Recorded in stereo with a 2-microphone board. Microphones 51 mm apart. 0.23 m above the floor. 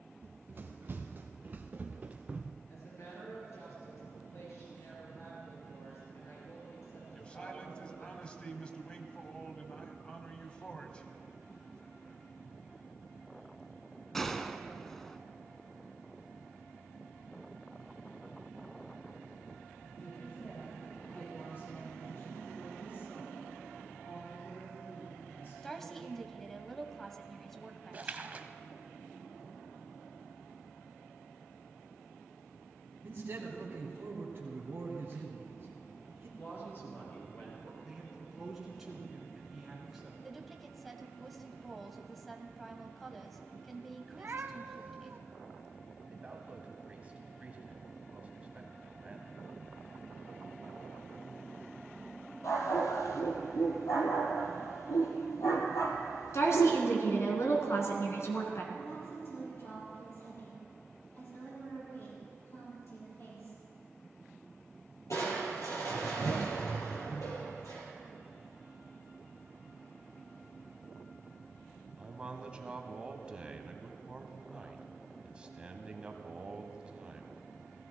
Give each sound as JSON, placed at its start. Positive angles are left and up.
{"t": 0.2, "sound": "running footsteps", "side_deg": -40, "distance_m": 2.0}
{"t": 2.7, "sound": "a woman speaking", "side_deg": 70, "distance_m": 5.0}
{"t": 7.2, "sound": "a man speaking", "side_deg": 20, "distance_m": 1.1}
{"t": 14.1, "sound": "a gunshot", "side_deg": 5, "distance_m": 0.6}
{"t": 20.0, "sound": "a woman speaking", "side_deg": 40, "distance_m": 5.0}
{"t": 25.6, "sound": "a woman speaking", "side_deg": 5, "distance_m": 1.0}
{"t": 27.9, "sound": "a splash", "side_deg": -30, "distance_m": 0.7}
{"t": 33.0, "sound": "a man speaking", "side_deg": -45, "distance_m": 1.9}
{"t": 36.4, "sound": "a woman speaking", "side_deg": 40, "distance_m": 5.0}
{"t": 37.8, "sound": "a man speaking", "side_deg": -5, "distance_m": 3.0}
{"t": 40.2, "sound": "a woman speaking", "side_deg": 0, "distance_m": 1.0}
{"t": 44.1, "sound": "a cat meowing", "side_deg": -45, "distance_m": 0.6}
{"t": 46.1, "sound": "a man speaking", "side_deg": -30, "distance_m": 1.4}
{"t": 52.4, "sound": "a dog barking", "side_deg": 85, "distance_m": 1.8}
{"t": 56.3, "sound": "a woman speaking", "side_deg": 60, "distance_m": 2.5}
{"t": 58.7, "sound": "a woman speaking", "side_deg": 65, "distance_m": 6.0}
{"t": 65.1, "sound": "crushing", "side_deg": 70, "distance_m": 5.0}
{"t": 72.0, "sound": "a man speaking", "side_deg": -20, "distance_m": 1.1}